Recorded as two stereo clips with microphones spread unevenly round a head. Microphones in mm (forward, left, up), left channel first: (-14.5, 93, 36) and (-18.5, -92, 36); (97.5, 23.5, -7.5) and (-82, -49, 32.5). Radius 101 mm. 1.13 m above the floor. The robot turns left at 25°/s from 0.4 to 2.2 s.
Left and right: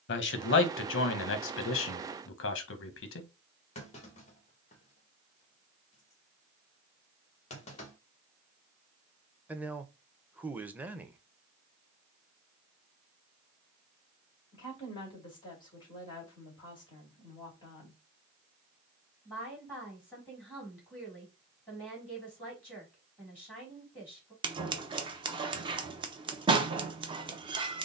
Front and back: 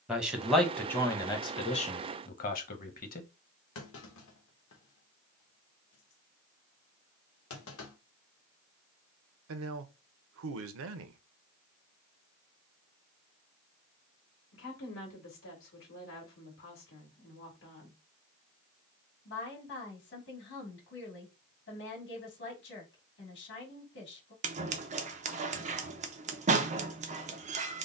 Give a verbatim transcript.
I should like to join an expedition, Lukashka repeated. And now, who is Nanny? The captain mounted the steps which led out from the postern and walked on. By and by, something hummed queerly. The man gave a slight jerk, and a shining fish...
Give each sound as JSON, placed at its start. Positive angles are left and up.
{"t": 0.1, "sound": "a man speaking", "azimuth_deg": 115, "distance_m": 0.8}
{"t": 3.8, "sound": "a clunk", "azimuth_deg": 30, "distance_m": 1.1}
{"t": 9.5, "sound": "a man speaking", "azimuth_deg": -170, "distance_m": 0.6}
{"t": 14.5, "sound": "a woman speaking", "azimuth_deg": 25, "distance_m": 2.0}
{"t": 19.2, "sound": "a woman speaking", "azimuth_deg": 5, "distance_m": 2.0}
{"t": 24.4, "sound": "scissors", "azimuth_deg": -120, "distance_m": 0.7}